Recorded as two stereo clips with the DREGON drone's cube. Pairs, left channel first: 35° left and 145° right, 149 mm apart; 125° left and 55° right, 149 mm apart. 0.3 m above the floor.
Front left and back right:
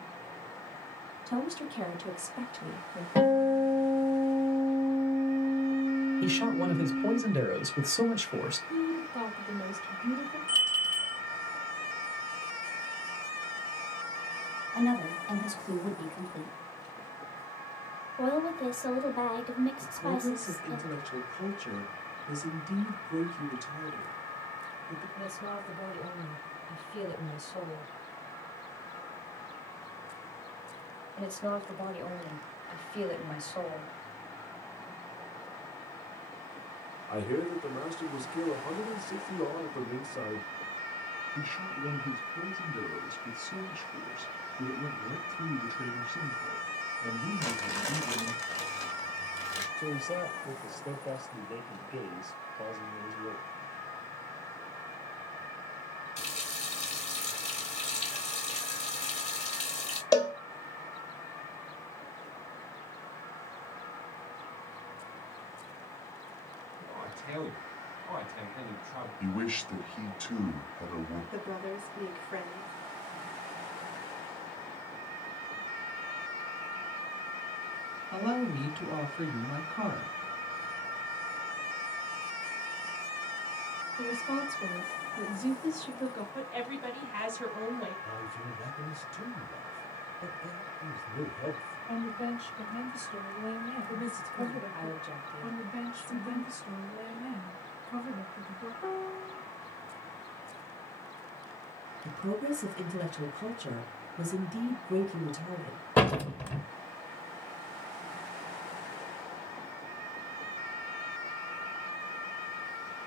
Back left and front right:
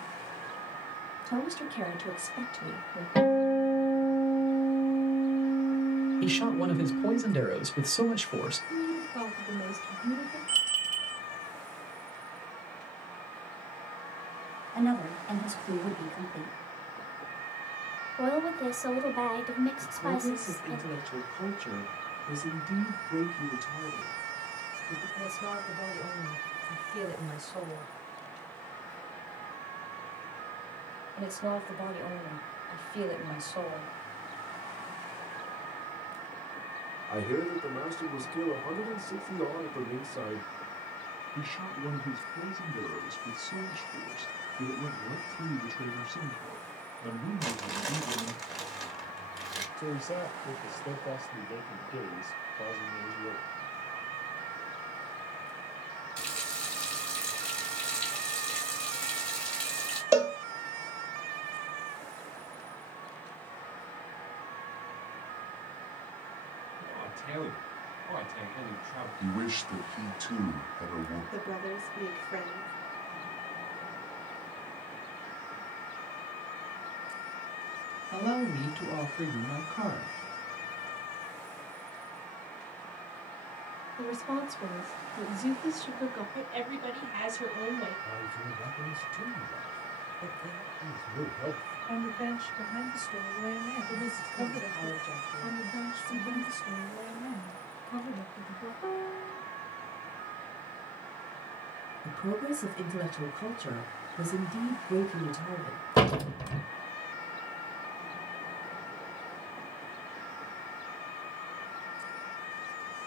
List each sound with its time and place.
1.3 s a woman speaking: 110° right, 1.6 m; by 3.0 s 45° right, 1.2 m
3.1 s a guitar: 165° right, 1.3 m
6.2 s a man speaking: 155° right, 1.0 m
8.7 s a woman speaking: 100° right, 1.8 m
10.5 s a bell: 80° right, 2.0 m
14.7 s a woman speaking: 125° right, 2.0 m
18.2 s a woman speaking: 30° left, 1.0 m
19.8 s a woman speaking: 135° right, 1.8 m
25.1 s a woman speaking: 30° left, 1.4 m
31.2 s a woman speaking: 45° right, 1.6 m
37.1 s a man speaking: 5° right, 1.1 m
41.4 s a man speaking: 140° right, 2 m
47.4 s crumpling: 35° left, 1.3 m
49.8 s a man speaking: 135° left, 1.0 m
56.2 s a running tap: 45° left, 0.9 m
60.1 s a cowbell: 5° right, 0.8 m
66.8 s a man speaking: 75° right, 2.0 m
69.2 s a man speaking: 40° right, 1.0 m
71.3 s a woman speaking: 90° right, 2.5 m
78.1 s a woman speaking: 95° right, 3 m
84.0 s a woman speaking: 25° left, 1.3 m
86.3 s a woman speaking: 75° right, 2 m
88.0 s a man speaking: 20° left, 1.1 m
91.9 s a woman speaking: 35° left, 1.8 m
93.9 s a woman speaking: 170° left, 1.1 m
95.4 s a woman speaking: 105° left, 1.4 m
98.8 s a piano: 80° left, 0.7 m
102.0 s a woman speaking: 115° right, 3 m
106.0 s a door slam: 100° left, 0.9 m